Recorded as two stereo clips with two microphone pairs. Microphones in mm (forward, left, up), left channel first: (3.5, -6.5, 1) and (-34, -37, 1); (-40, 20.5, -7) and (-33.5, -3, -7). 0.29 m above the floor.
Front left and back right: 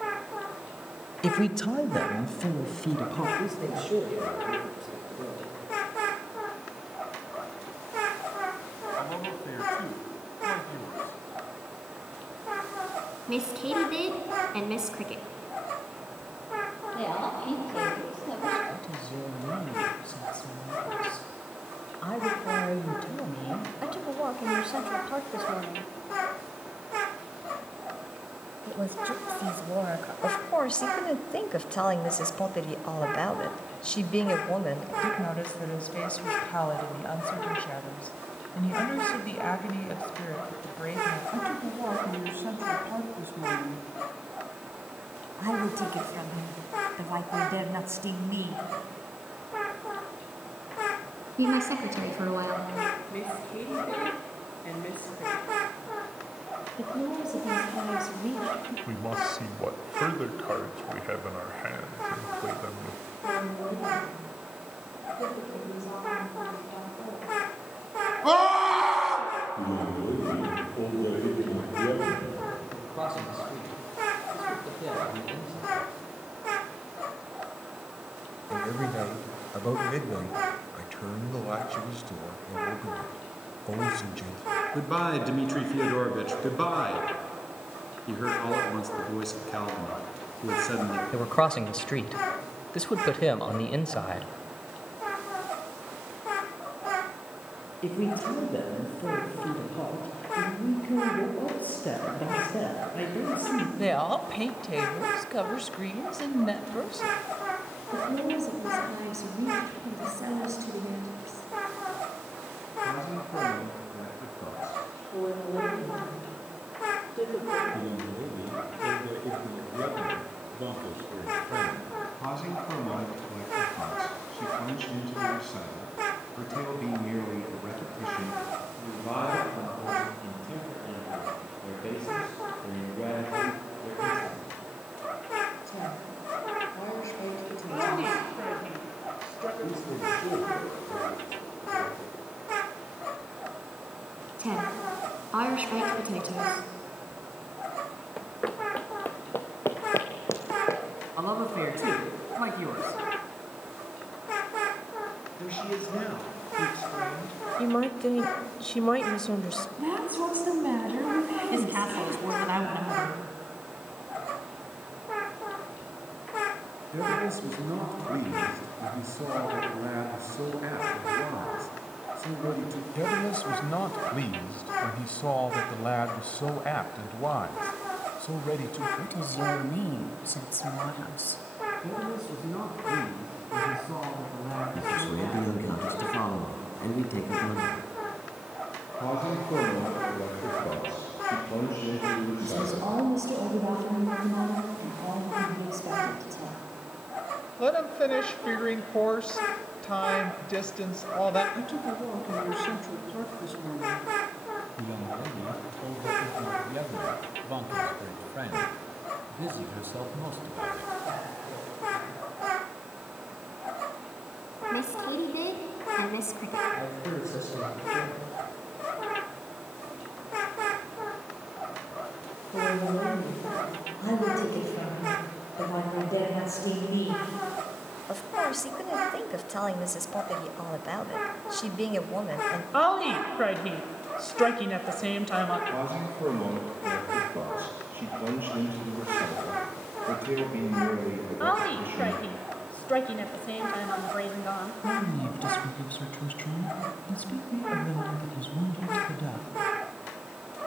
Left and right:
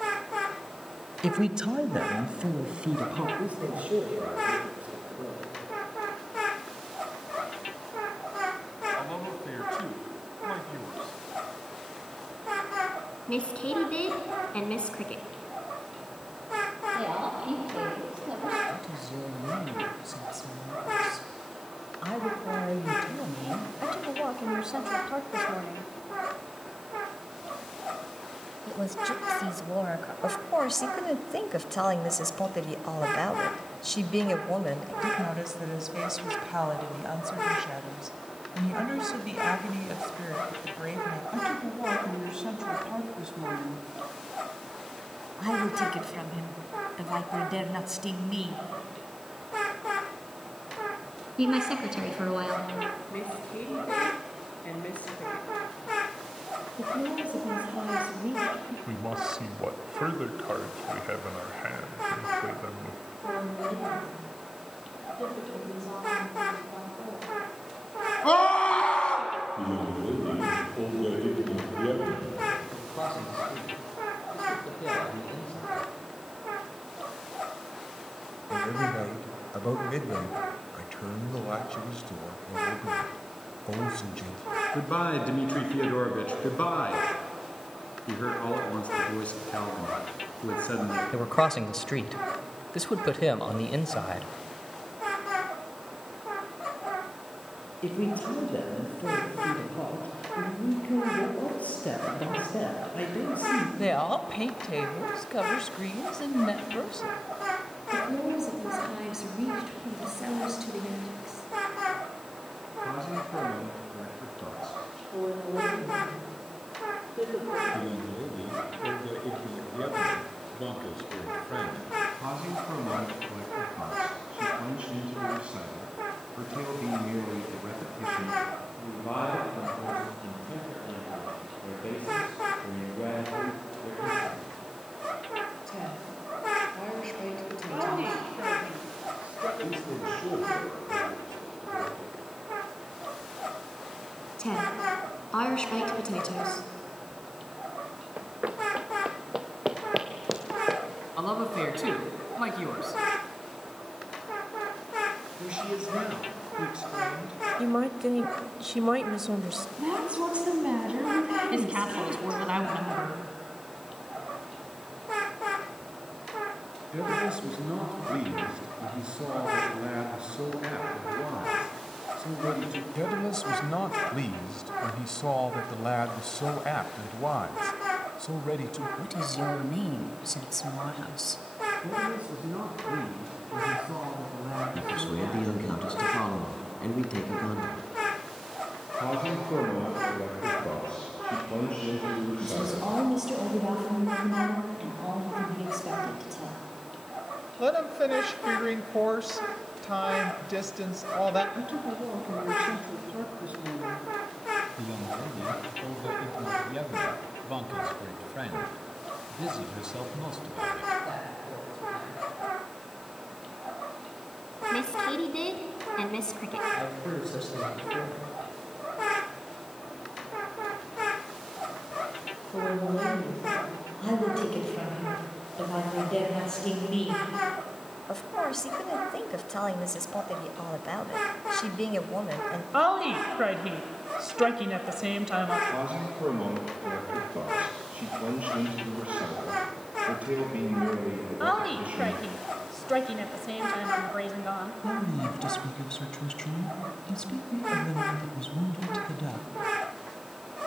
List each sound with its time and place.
1.2 s a man speaking: 35° right, 1.1 m; by 3.3 s 40° right, 2.5 m
3.4 s a man speaking: 55° right, 7.5 m
9.0 s a man speaking: 50° left, 2.0 m
13.3 s a woman speaking: 145° left, 2.5 m
16.9 s a woman speaking: 25° right, 9 m
18.7 s a woman speaking: 5° left, 1.4 m
23.8 s a woman speaking: 90° right, 1.1 m
28.7 s a woman speaking: 165° right, 1.4 m
30.2 s a woman speaking: 50° left, 0.9 m
35.0 s a woman speaking: 10° right, 1.5 m
41.3 s a woman speaking: 120° right, 2.5 m
45.4 s a woman speaking: 145° right, 1.8 m
51.4 s a woman speaking: 130° right, 3.5 m
53.1 s a woman speaking: 100° left, 4 m
56.8 s a woman speaking: 65° right, 7 m
58.9 s a man speaking: 80° right, 1.4 m
63.2 s a woman speaking: 35° left, 9 m
68.2 s a scream: 140° left, 3 m
69.6 s a man speaking: 25° left, 9 m
72.7 s a man speaking: 150° left, 8 m
78.5 s a man speaking: 120° left, 1.4 m
84.7 s a man speaking: 125° left, 3 m
91.1 s a man speaking: 80° left, 0.9 m
97.8 s a man speaking: 100° left, 6 m
103.8 s a woman speaking: 120° left, 1.0 m
107.9 s a woman speaking: 145° right, 5.5 m
112.8 s a man speaking: 35° left, 3 m
115.1 s a woman speaking: 20° right, 10 m
117.7 s a man speaking: straight behind, 4.5 m
122.2 s a man speaking: 45° right, 2.5 m
128.8 s a man speaking: 110° left, 6.5 m
135.7 s a woman speaking: 40° left, 6 m
137.7 s a woman speaking: 70° right, 6 m
139.6 s a man speaking: 45° left, 6.5 m
144.4 s a woman speaking: 160° left, 3 m
148.2 s running footsteps: 50° right, 1.1 m; by 150.8 s 20° left, 2.5 m
151.2 s a man speaking: 165° right, 3 m
155.4 s a man speaking: 25° right, 4 m
157.6 s a woman speaking: 20° right, 1.0 m
159.8 s a woman speaking: 90° right, 2 m
161.5 s a woman speaking: 105° right, 3 m
166.9 s a man speaking: 120° right, 4.5 m
172.9 s a man speaking: 70° left, 1.1 m
179.0 s a woman speaking: 45° left, 1.2 m
181.8 s a man speaking: 60° right, 2.5 m
184.7 s a man speaking: 65° left, 2.5 m
189.0 s a man speaking: 65° left, 5.5 m
192.4 s a woman speaking: 145° right, 8 m
197.6 s a woman speaking: straight ahead, 0.9 m
201.6 s a woman speaking: 50° right, 3.5 m
204.8 s a man speaking: 120° right, 2 m
211.0 s a man speaking: 50° left, 9.5 m
214.7 s a woman speaking: 50° left, 2 m
216.7 s a man speaking: 35° left, 5 m
222.5 s a woman speaking: 65° left, 8.5 m
224.0 s a woman speaking: 45° left, 8.5 m
228.1 s a woman speaking: 120° left, 1.3 m
232.7 s a woman speaking: 30° right, 1.2 m
235.7 s a man speaking: 95° right, 5.5 m
241.4 s a woman speaking: 40° left, 1.2 m
244.8 s a woman speaking: 80° left, 1.8 m